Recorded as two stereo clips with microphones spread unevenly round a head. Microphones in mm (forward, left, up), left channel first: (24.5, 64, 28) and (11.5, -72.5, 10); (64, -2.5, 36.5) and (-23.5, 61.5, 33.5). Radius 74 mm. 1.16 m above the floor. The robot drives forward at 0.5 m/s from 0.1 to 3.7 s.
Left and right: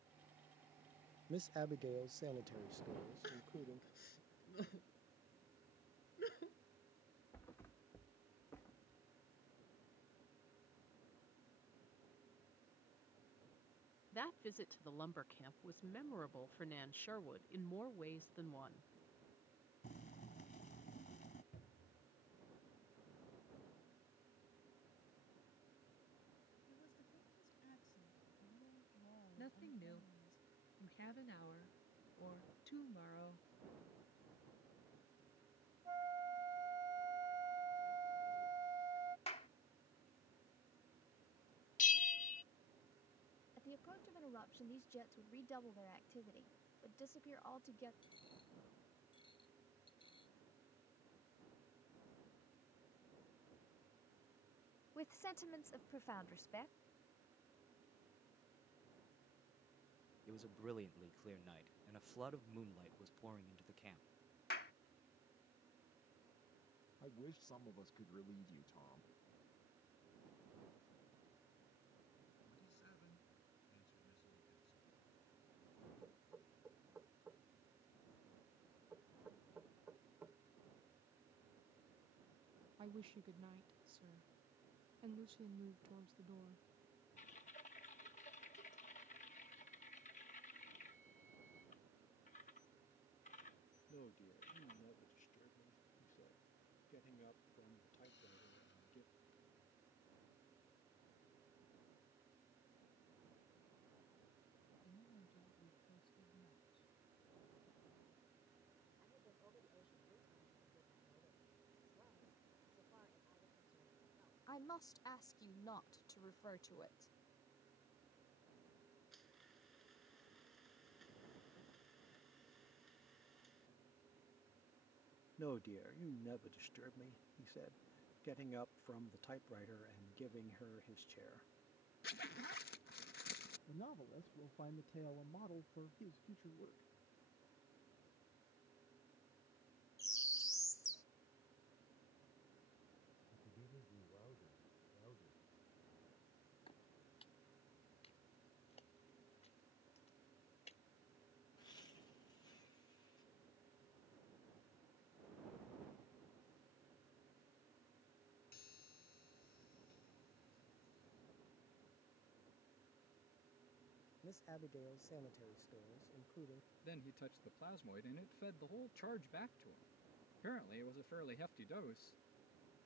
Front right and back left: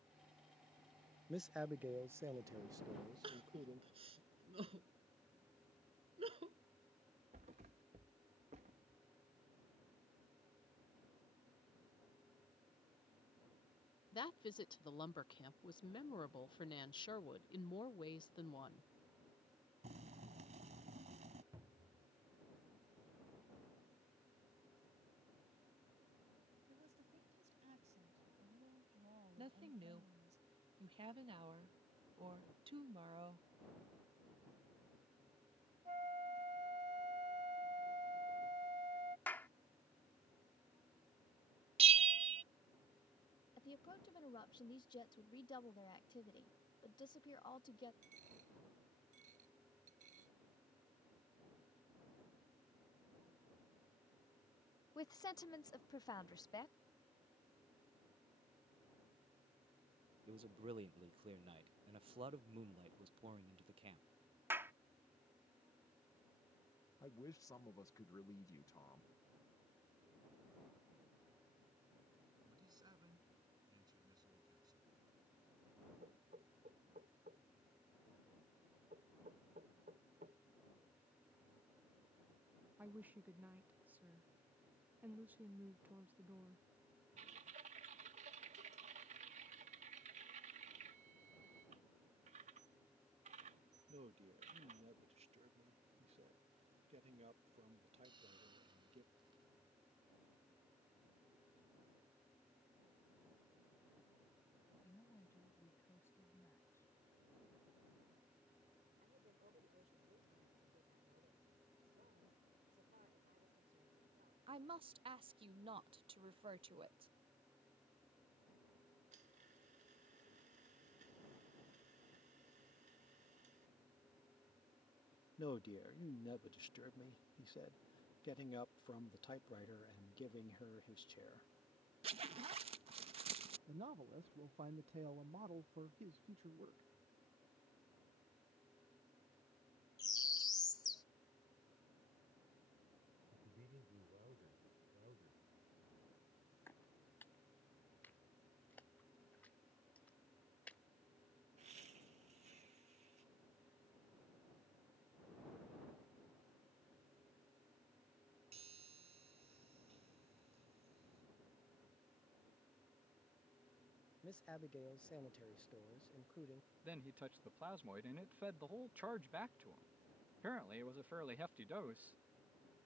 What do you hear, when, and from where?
1.3 s a man speaking: 130° right; by 3.9 s 165° right
3.2 s crying: 105° left; by 6.6 s 110° left
7.3 s a thud: 150° left
14.1 s a woman speaking: 5° left
19.8 s boiling: 125° left
21.5 s a cupboard door: 90° left
26.7 s a woman speaking: 125° left
29.4 s a woman speaking: 105° left
35.9 s a flute: 165° right
39.3 s a clap: 35° left
41.8 s a bell: 120° left
43.6 s a woman speaking: 10° left
48.0 s a dropped coin: 145° left
55.0 s a woman speaking: 10° left
60.3 s a man speaking: straight behind
64.5 s a clap: 75° left
67.0 s a man speaking: 20° left
72.5 s a man speaking: 90° left
76.0 s knocking: straight behind
82.8 s a woman speaking: 145° right
87.2 s typing on a keyboard: 125° left
93.9 s a man speaking: 125° left
98.0 s a hiss: 95° left
104.8 s a woman speaking: 30° left
109.0 s a woman speaking: straight behind
114.5 s a woman speaking: 150° left
119.1 s a blender: 175° left
125.4 s a man speaking: 10° left
132.0 s a zipper: 110° left
133.7 s a man speaking: 130° left
140.0 s a bird: 15° left
143.3 s a man speaking: 155° left
146.7 s footsteps: 35° left; by 150.8 s 40° left
151.6 s laughter: 150° left
158.5 s a chime: 115° left
164.2 s a man speaking: 35° left
166.8 s a man speaking: 65° left